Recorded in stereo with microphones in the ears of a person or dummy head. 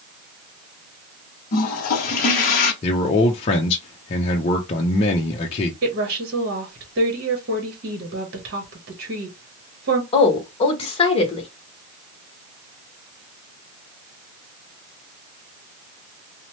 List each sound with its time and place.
1.5 s a toilet flushing: 45° left (ahead or behind), 0.7 m
2.8 s a man speaking: 35° left (ahead or behind), 0.5 m
5.8 s a woman speaking: 50° right (ahead or behind), 1.0 m
10.1 s a woman speaking: 30° left (ahead or behind), 1.1 m